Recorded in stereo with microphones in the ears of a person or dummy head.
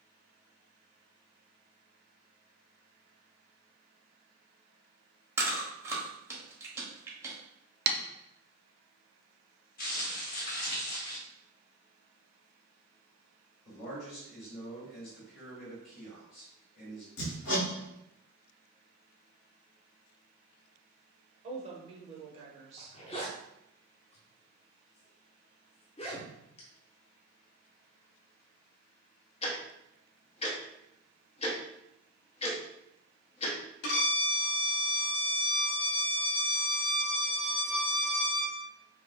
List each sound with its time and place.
5.4 s chewing: 20° right (ahead or behind), 1.1 m
7.9 s tapping: 70° right (ahead or behind), 0.5 m
9.8 s crumpling: 50° left (ahead or behind), 0.7 m
13.7 s a man speaking: 45° left (ahead or behind), 2.0 m
17.2 s hammering: 75° left (ahead or behind), 1.2 m
21.4 s a woman speaking: 40° right (ahead or behind), 1.2 m
22.8 s a zipper: 35° left (ahead or behind), 0.5 m
29.4 s ticking: 35° left (ahead or behind), 0.7 m
33.8 s a violin: 70° left (ahead or behind), 0.8 m